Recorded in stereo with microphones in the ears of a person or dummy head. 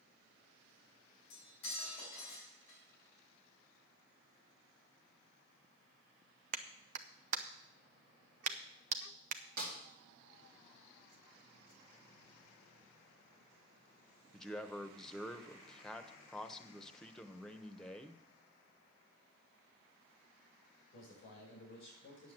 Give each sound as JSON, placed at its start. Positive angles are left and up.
{"t": 1.3, "sound": "cutlery clinking", "side_deg": 30, "distance_m": 5.5}
{"t": 6.5, "sound": "a clap", "side_deg": -45, "distance_m": 0.6}
{"t": 9.6, "sound": "a snare drum", "side_deg": -60, "distance_m": 2.5}
{"t": 14.3, "sound": "a man speaking", "side_deg": 5, "distance_m": 0.9}
{"t": 20.9, "sound": "a man speaking", "side_deg": 45, "distance_m": 6.0}